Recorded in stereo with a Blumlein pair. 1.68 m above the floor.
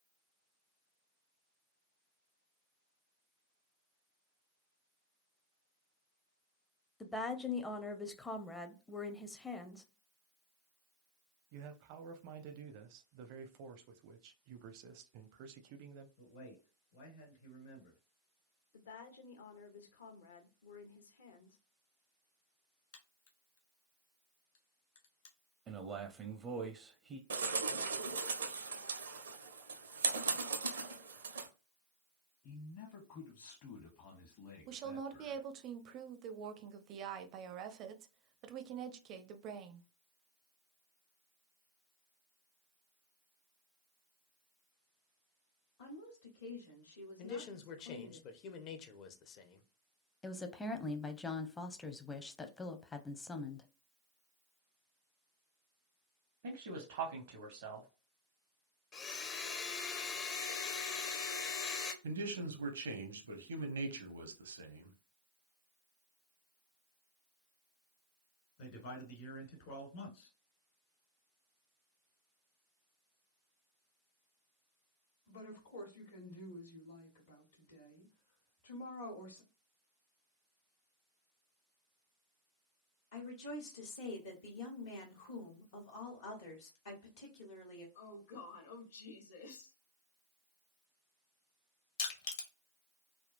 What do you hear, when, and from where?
7.0 s a woman speaking: 10° left, 0.6 m
11.5 s a man speaking: 45° right, 0.6 m
16.2 s a man speaking: 50° left, 1.5 m
18.7 s a woman speaking: 65° left, 0.9 m
22.9 s a crack: 50° left, 1.5 m
25.7 s a man speaking: 30° right, 0.6 m
27.3 s a bird: 70° right, 0.7 m
32.4 s a man speaking: 45° left, 1.0 m
34.7 s a woman speaking: 40° right, 0.6 m
45.8 s a woman speaking: 60° left, 1.1 m
47.2 s a man speaking: 40° left, 0.7 m
50.2 s a woman speaking: 15° left, 0.7 m
56.4 s a man speaking: 60° right, 0.8 m
58.9 s a blender: 30° left, 0.6 m
62.0 s a man speaking: 65° right, 0.8 m
68.6 s a man speaking: 50° left, 1.5 m
75.3 s a woman speaking: 65° left, 1.2 m
83.1 s a woman speaking: 65° left, 1.1 m
88.0 s a woman speaking: 60° left, 1.1 m
92.0 s crushing: 50° left, 1.0 m